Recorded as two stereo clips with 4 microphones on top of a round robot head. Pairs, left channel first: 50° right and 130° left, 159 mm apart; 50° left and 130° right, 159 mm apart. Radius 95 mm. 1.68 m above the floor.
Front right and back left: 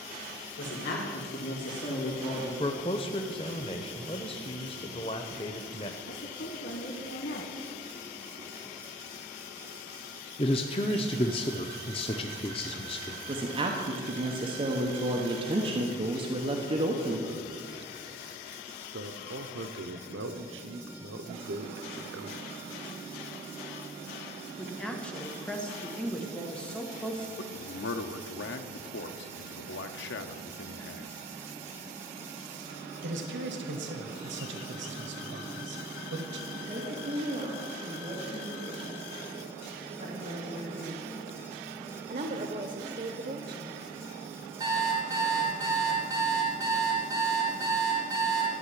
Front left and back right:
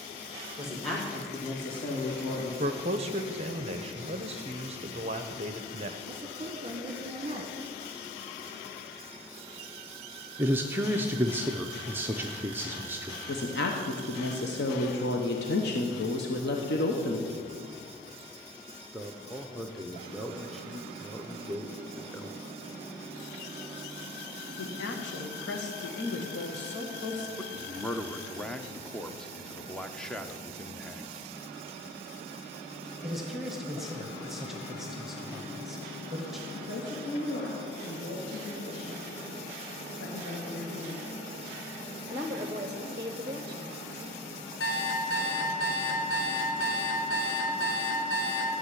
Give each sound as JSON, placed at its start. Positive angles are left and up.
{"t": 0.6, "sound": "a woman speaking", "azimuth_deg": -45, "distance_m": 2.5}
{"t": 2.6, "sound": "a man speaking", "azimuth_deg": -95, "distance_m": 0.7}
{"t": 6.1, "sound": "a woman speaking", "azimuth_deg": -75, "distance_m": 1.4}
{"t": 10.4, "sound": "a man speaking", "azimuth_deg": -65, "distance_m": 0.5}
{"t": 13.3, "sound": "a woman speaking", "azimuth_deg": 75, "distance_m": 1.1}
{"t": 18.9, "sound": "a man speaking", "azimuth_deg": 135, "distance_m": 0.7}
{"t": 24.6, "sound": "a woman speaking", "azimuth_deg": 35, "distance_m": 2.0}
{"t": 27.4, "sound": "a man speaking", "azimuth_deg": -40, "distance_m": 0.9}
{"t": 33.0, "sound": "a man speaking", "azimuth_deg": 140, "distance_m": 1.2}
{"t": 36.5, "sound": "a woman speaking", "azimuth_deg": 80, "distance_m": 2.0}
{"t": 42.1, "sound": "a woman speaking", "azimuth_deg": 160, "distance_m": 0.7}
{"t": 44.6, "sound": "an alarm clock", "azimuth_deg": 65, "distance_m": 2.5}